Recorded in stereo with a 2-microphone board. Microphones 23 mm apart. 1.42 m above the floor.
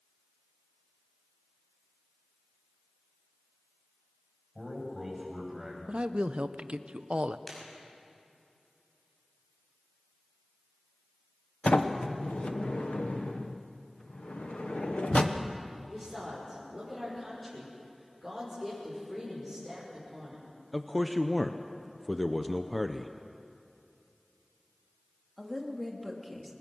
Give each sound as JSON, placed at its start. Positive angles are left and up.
{"t": 4.5, "sound": "a man speaking", "side_deg": -5, "distance_m": 7.0}
{"t": 5.9, "sound": "a woman speaking", "side_deg": -55, "distance_m": 0.8}
{"t": 7.5, "sound": "breaking glass", "side_deg": 5, "distance_m": 6.0}
{"t": 11.7, "sound": "a sliding door", "side_deg": 65, "distance_m": 1.1}
{"t": 15.9, "sound": "a woman speaking", "side_deg": -10, "distance_m": 5.5}
{"t": 20.7, "sound": "a man speaking", "side_deg": 5, "distance_m": 0.7}
{"t": 25.4, "sound": "a woman speaking", "side_deg": 0, "distance_m": 2.5}